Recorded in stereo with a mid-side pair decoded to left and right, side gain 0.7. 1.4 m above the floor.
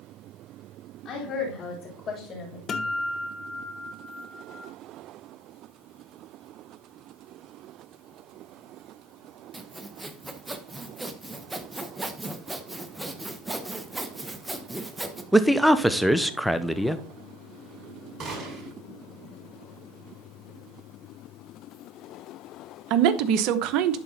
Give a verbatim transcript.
I heard how it's a question of it. With the officers, cried Lydia. I meant to be so kind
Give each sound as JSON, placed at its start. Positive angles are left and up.
{"t": 1.1, "sound": "a woman speaking", "azimuth_deg": 50, "distance_m": 3.5}
{"t": 2.7, "sound": "a guitar", "azimuth_deg": 35, "distance_m": 1.0}
{"t": 9.5, "sound": "sawing", "azimuth_deg": -10, "distance_m": 1.2}
{"t": 15.3, "sound": "a man speaking", "azimuth_deg": 0, "distance_m": 0.9}
{"t": 18.2, "sound": "a gunshot", "azimuth_deg": -35, "distance_m": 5.0}
{"t": 22.9, "sound": "a woman speaking", "azimuth_deg": -60, "distance_m": 1.0}